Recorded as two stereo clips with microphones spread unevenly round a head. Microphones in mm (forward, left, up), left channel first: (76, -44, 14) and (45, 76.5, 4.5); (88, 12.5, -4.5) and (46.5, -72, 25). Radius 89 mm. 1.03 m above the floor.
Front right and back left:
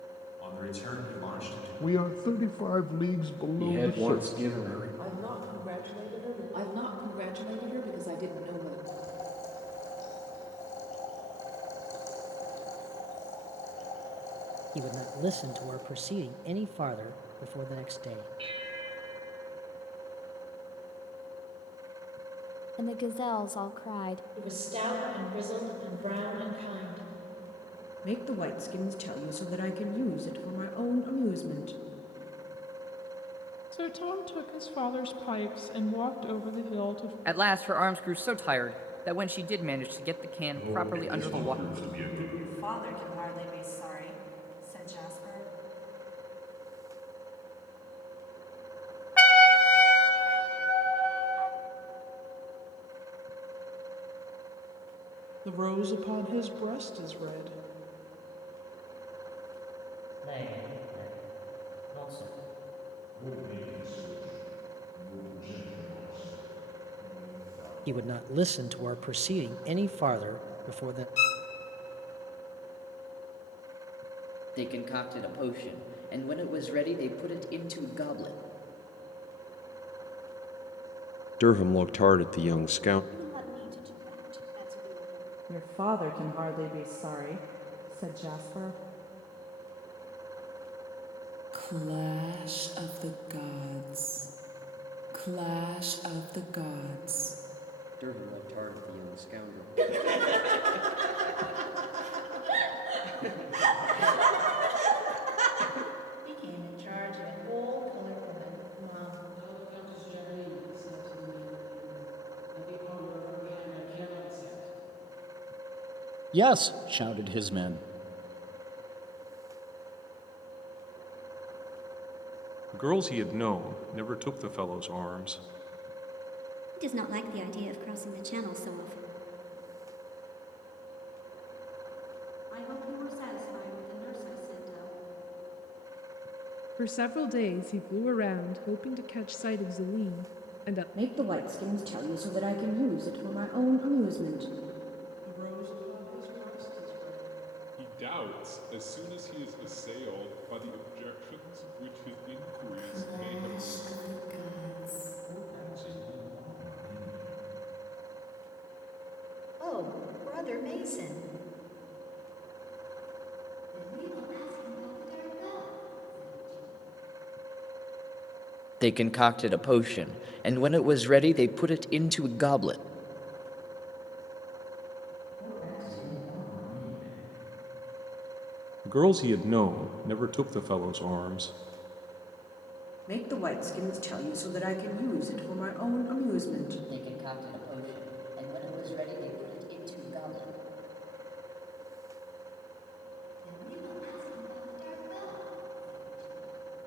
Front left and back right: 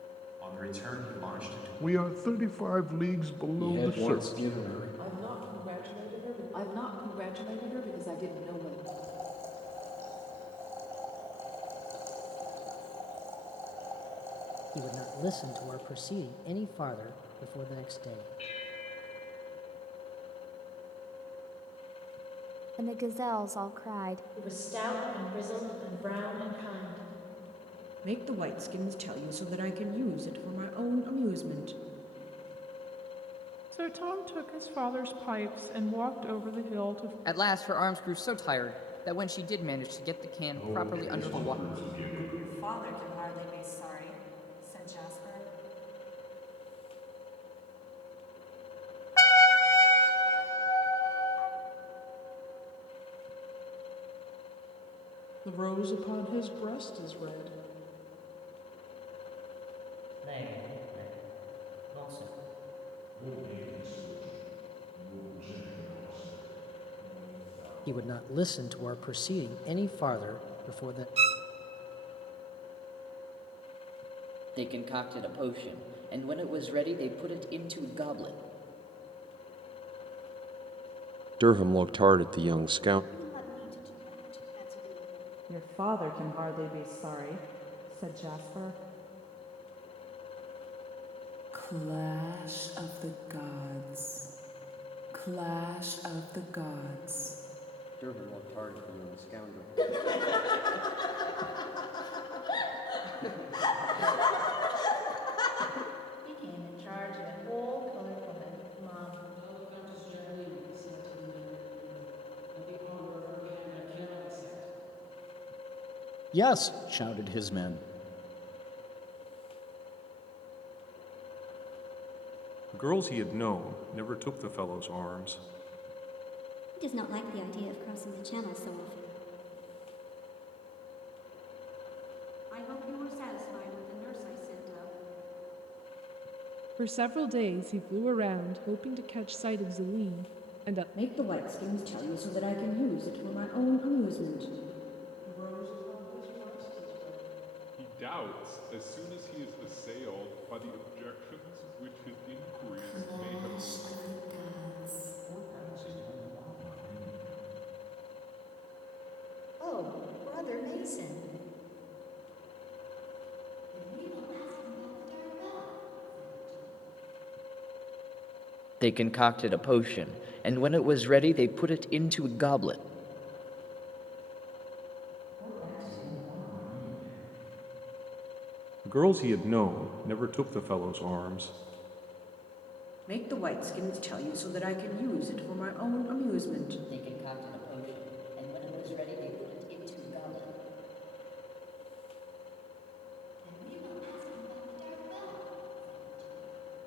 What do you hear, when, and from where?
0.4 s a man speaking: 40° right, 8 m
1.8 s a man speaking: 20° right, 0.8 m
3.6 s a man speaking: 30° left, 1.6 m
5.0 s a woman speaking: straight behind, 4 m
6.5 s a woman speaking: 150° left, 2 m
8.8 s boiling: 55° right, 5.5 m
14.8 s a man speaking: 80° left, 0.5 m
18.4 s a bell: 60° left, 3.5 m
22.8 s a woman speaking: 50° right, 0.6 m
24.4 s a woman speaking: 165° left, 4 m
28.0 s a woman speaking: 120° right, 1.4 m
33.7 s a woman speaking: 40° right, 1.0 m
37.2 s a man speaking: 30° left, 0.6 m
40.5 s a man speaking: 125° left, 6.5 m
42.3 s a woman speaking: 5° right, 8 m
49.2 s a trumpet: straight ahead, 2.5 m
55.5 s a woman speaking: 80° left, 1.5 m
60.2 s a man speaking: 140° right, 4.5 m
63.1 s a man speaking: 145° right, 9.5 m
67.9 s a man speaking: 85° left, 0.6 m
71.2 s a violin: 105° right, 0.5 m
74.6 s a man speaking: 85° right, 1.6 m
81.4 s a man speaking: 75° right, 0.5 m
83.1 s a woman speaking: 65° left, 3 m
85.5 s a woman speaking: 170° left, 0.9 m
91.5 s a woman speaking: 165° left, 1.2 m
98.0 s a man speaking: 140° left, 1.9 m
99.8 s laughter: 95° left, 1.1 m
106.2 s a woman speaking: 155° left, 3.5 m
109.4 s a woman speaking: 135° right, 9.5 m
116.3 s a man speaking: 65° left, 0.7 m
122.7 s a man speaking: 30° left, 0.8 m
126.8 s a woman speaking: 100° left, 1.9 m
132.5 s a woman speaking: 20° right, 8.5 m
136.8 s a woman speaking: 90° right, 0.5 m
140.9 s a woman speaking: 60° left, 1.5 m
145.2 s a woman speaking: 125° left, 5.5 m
147.8 s a man speaking: 155° left, 1.7 m
152.8 s a woman speaking: 85° right, 10 m
155.3 s a man speaking: 160° left, 6 m
159.6 s a woman speaking: 10° left, 5 m
163.7 s a woman speaking: 125° right, 8.5 m
168.8 s a man speaking: 15° left, 0.6 m
175.4 s a man speaking: 120° right, 6 m
178.8 s a man speaking: 160° left, 0.5 m
183.1 s a woman speaking: 5° right, 3 m
186.9 s a man speaking: 55° left, 5 m
193.4 s a woman speaking: 125° right, 6.5 m